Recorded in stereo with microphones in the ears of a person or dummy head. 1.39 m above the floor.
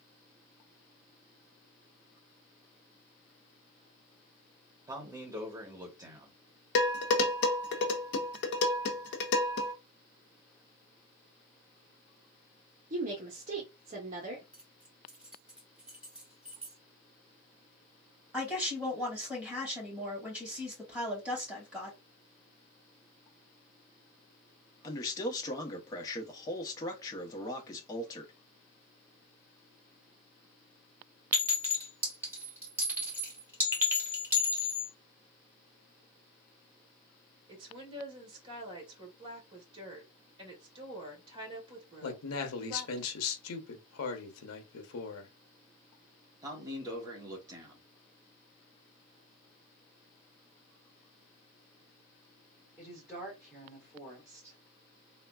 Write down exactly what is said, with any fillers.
Tom leaned over and looked down. You make a mistake, said another. I guess she won't want to sling hash anymore when she sees the pile of dust I've got. Under still stronger pressure, the whole structure of the rock is altered. Its windows and skylights were black with dirt, and its door tied up with rope. Like Natalie black. Spencer's stupid party the night before. Tom leaned over and looked down. It is dark here in the forest.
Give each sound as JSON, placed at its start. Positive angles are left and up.
{"t": 4.9, "sound": "a man speaking", "side_deg": -15, "distance_m": 0.6}
{"t": 6.8, "sound": "dishes clattering", "side_deg": 55, "distance_m": 0.7}
{"t": 12.9, "sound": "a woman speaking", "side_deg": -45, "distance_m": 0.7}
{"t": 14.5, "sound": "keys jangling", "side_deg": -5, "distance_m": 0.8}
{"t": 18.3, "sound": "a woman speaking", "side_deg": -10, "distance_m": 2.0}
{"t": 24.8, "sound": "a man speaking", "side_deg": 15, "distance_m": 0.8}
{"t": 31.3, "sound": "a clink", "side_deg": -15, "distance_m": 1.5}
{"t": 37.5, "sound": "a woman speaking", "side_deg": -35, "distance_m": 1.6}
{"t": 42.0, "sound": "a man speaking", "side_deg": 75, "distance_m": 0.8}
{"t": 46.4, "sound": "a man speaking", "side_deg": -25, "distance_m": 1.1}
{"t": 52.8, "sound": "a woman speaking", "side_deg": -10, "distance_m": 1.6}